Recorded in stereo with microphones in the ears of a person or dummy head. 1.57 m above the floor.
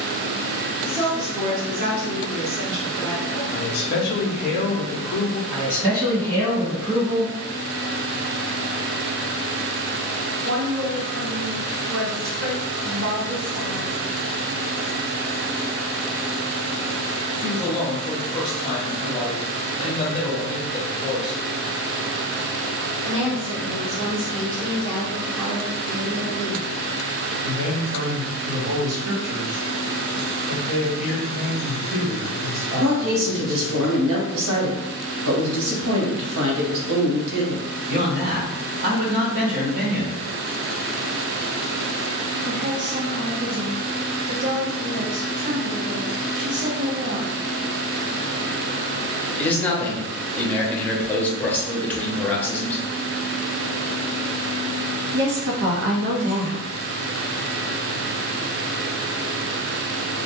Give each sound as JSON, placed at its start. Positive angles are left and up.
{"t": 0.8, "sound": "a woman speaking", "side_deg": 0, "distance_m": 0.7}
{"t": 3.5, "sound": "a man speaking", "side_deg": 50, "distance_m": 0.6}
{"t": 5.5, "sound": "a man speaking", "side_deg": -15, "distance_m": 1.4}
{"t": 10.4, "sound": "a woman speaking", "side_deg": -70, "distance_m": 1.0}
{"t": 17.4, "sound": "a man speaking", "side_deg": 25, "distance_m": 0.7}
{"t": 23.0, "sound": "a woman speaking", "side_deg": -80, "distance_m": 1.1}
{"t": 27.4, "sound": "a man speaking", "side_deg": -50, "distance_m": 1.0}
{"t": 32.8, "sound": "a woman speaking", "side_deg": -70, "distance_m": 1.0}
{"t": 37.9, "sound": "a man speaking", "side_deg": -55, "distance_m": 1.0}
{"t": 42.5, "sound": "a woman speaking", "side_deg": -35, "distance_m": 0.7}
{"t": 49.4, "sound": "a man speaking", "side_deg": 10, "distance_m": 0.6}
{"t": 55.1, "sound": "a woman speaking", "side_deg": -55, "distance_m": 0.6}